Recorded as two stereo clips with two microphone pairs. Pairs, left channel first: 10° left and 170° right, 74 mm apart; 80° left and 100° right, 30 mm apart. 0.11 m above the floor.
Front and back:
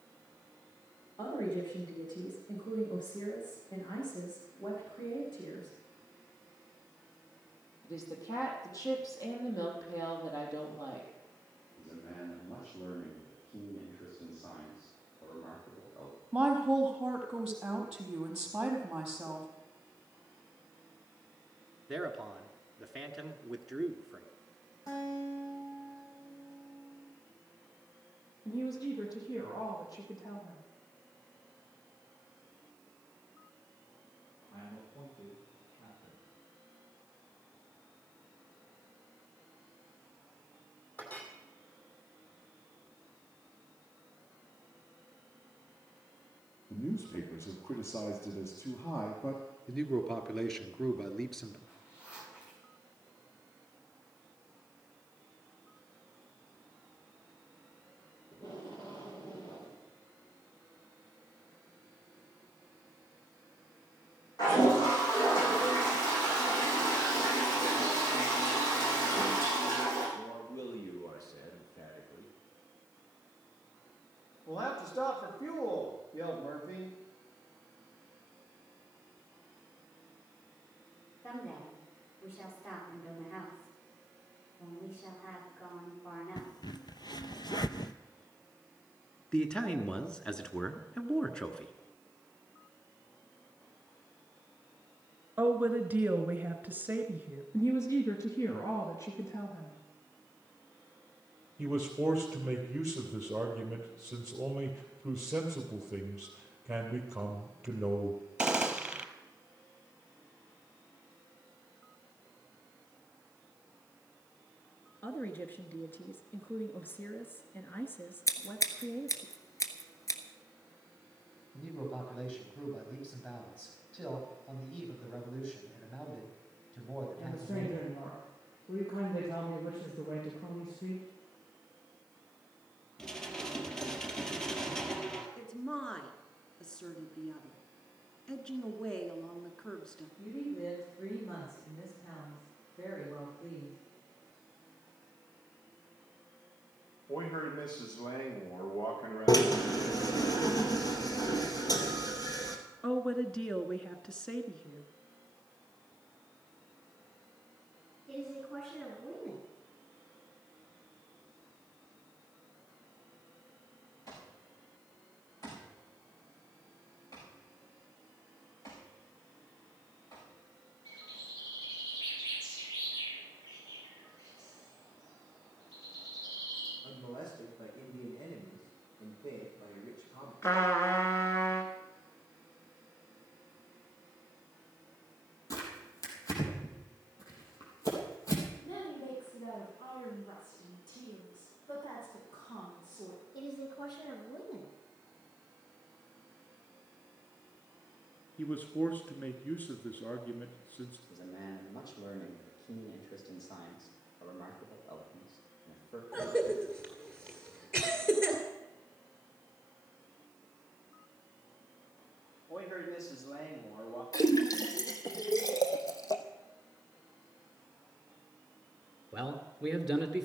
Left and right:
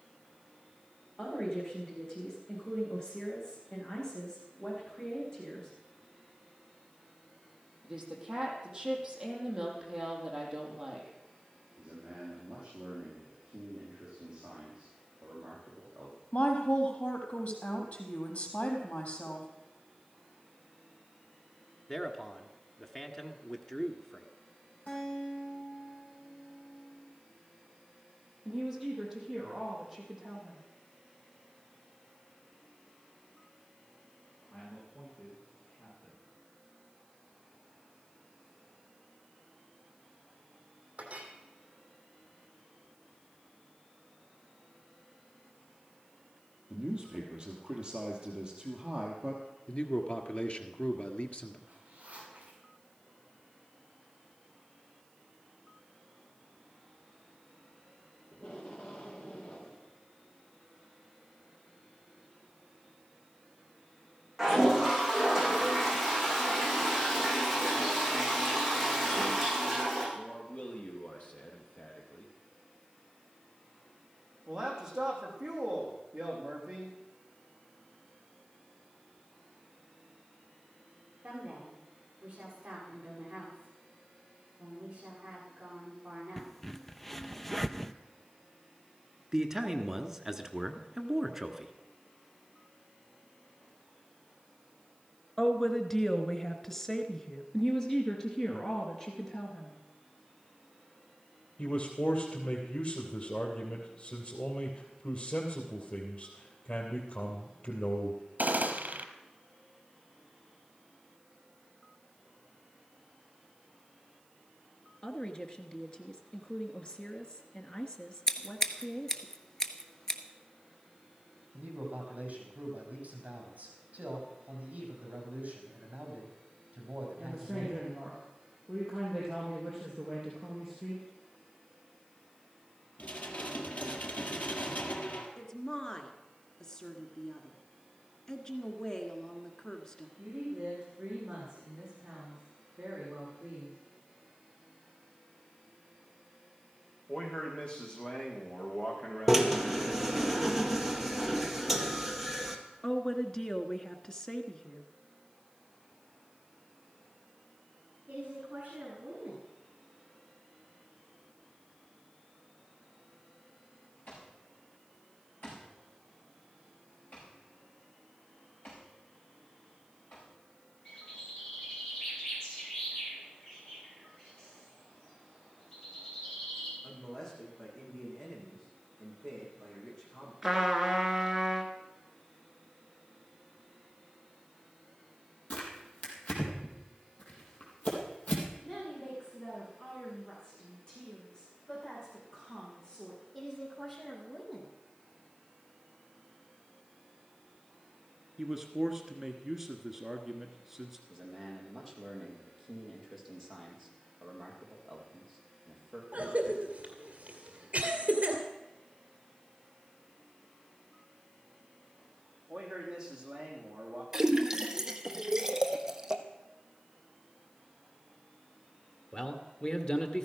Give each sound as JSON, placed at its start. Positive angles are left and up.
{"t": 1.2, "sound": "a woman speaking", "azimuth_deg": 15, "distance_m": 9.0}
{"t": 7.8, "sound": "a woman speaking", "azimuth_deg": -25, "distance_m": 4.0}
{"t": 11.8, "sound": "a man speaking", "azimuth_deg": -30, "distance_m": 6.0}
{"t": 16.3, "sound": "a woman speaking", "azimuth_deg": 110, "distance_m": 3.5}
{"t": 21.9, "sound": "a man speaking", "azimuth_deg": 105, "distance_m": 1.1}
{"t": 24.9, "sound": "a guitar", "azimuth_deg": 45, "distance_m": 5.5}
{"t": 28.4, "sound": "a woman speaking", "azimuth_deg": -15, "distance_m": 5.0}
{"t": 34.5, "sound": "a man speaking", "azimuth_deg": 15, "distance_m": 7.5}
{"t": 41.0, "sound": "a clink", "azimuth_deg": -60, "distance_m": 2.5}
{"t": 46.7, "sound": "a man speaking", "azimuth_deg": -40, "distance_m": 2.5}
{"t": 49.7, "sound": "a man speaking", "azimuth_deg": 90, "distance_m": 1.5}
{"t": 51.7, "sound": "a zipper", "azimuth_deg": -50, "distance_m": 9.5}
{"t": 58.3, "sound": "tape being pulled", "azimuth_deg": 35, "distance_m": 5.0}
{"t": 64.4, "sound": "a toilet flushing", "azimuth_deg": -10, "distance_m": 7.5}
{"t": 70.2, "sound": "a man speaking", "azimuth_deg": 50, "distance_m": 3.0}
{"t": 74.5, "sound": "a man speaking", "azimuth_deg": -25, "distance_m": 5.0}
{"t": 81.2, "sound": "a woman speaking", "azimuth_deg": -45, "distance_m": 9.0}
{"t": 86.4, "sound": "a crack", "azimuth_deg": 0, "distance_m": 0.6}
{"t": 89.3, "sound": "a man speaking", "azimuth_deg": -45, "distance_m": 1.1}
{"t": 95.4, "sound": "a woman speaking", "azimuth_deg": 150, "distance_m": 1.3}
{"t": 97.5, "sound": "a woman speaking", "azimuth_deg": 25, "distance_m": 2.0}
{"t": 101.6, "sound": "a man speaking", "azimuth_deg": 105, "distance_m": 2.5}
{"t": 108.4, "sound": "a gunshot", "azimuth_deg": -95, "distance_m": 1.3}
{"t": 115.0, "sound": "a woman speaking", "azimuth_deg": 55, "distance_m": 1.4}
{"t": 118.3, "sound": "scissors", "azimuth_deg": 15, "distance_m": 1.1}
{"t": 121.5, "sound": "a man speaking", "azimuth_deg": -65, "distance_m": 5.0}
{"t": 127.2, "sound": "a woman speaking", "azimuth_deg": -5, "distance_m": 3.5}
{"t": 133.0, "sound": "dishes clattering", "azimuth_deg": 90, "distance_m": 2.0}
{"t": 135.4, "sound": "a woman speaking", "azimuth_deg": 70, "distance_m": 1.5}
{"t": 140.2, "sound": "a woman speaking", "azimuth_deg": -30, "distance_m": 6.5}
{"t": 147.1, "sound": "a man speaking", "azimuth_deg": 25, "distance_m": 5.0}
{"t": 149.3, "sound": "a drill", "azimuth_deg": -10, "distance_m": 1.8}
{"t": 152.8, "sound": "a woman speaking", "azimuth_deg": 75, "distance_m": 1.1}
{"t": 158.1, "sound": "a woman speaking", "azimuth_deg": -70, "distance_m": 7.0}
{"t": 164.1, "sound": "an alarm clock", "azimuth_deg": 45, "distance_m": 7.0}
{"t": 170.8, "sound": "a bird", "azimuth_deg": 15, "distance_m": 10.0}
{"t": 176.8, "sound": "a man speaking", "azimuth_deg": 10, "distance_m": 7.0}
{"t": 180.4, "sound": "a trumpet", "azimuth_deg": -10, "distance_m": 1.8}
{"t": 185.5, "sound": "tearing paper", "azimuth_deg": 45, "distance_m": 3.5}
{"t": 188.6, "sound": "a woman speaking", "azimuth_deg": 20, "distance_m": 7.5}
{"t": 193.3, "sound": "a woman speaking", "azimuth_deg": -5, "distance_m": 4.0}
{"t": 198.4, "sound": "a man speaking", "azimuth_deg": -30, "distance_m": 1.2}
{"t": 201.1, "sound": "a man speaking", "azimuth_deg": -5, "distance_m": 4.0}
{"t": 206.1, "sound": "a cough", "azimuth_deg": -70, "distance_m": 1.9}
{"t": 212.5, "sound": "a man speaking", "azimuth_deg": -35, "distance_m": 4.5}
{"t": 214.1, "sound": "a splash", "azimuth_deg": -25, "distance_m": 1.1}
{"t": 219.1, "sound": "a man speaking", "azimuth_deg": 110, "distance_m": 1.6}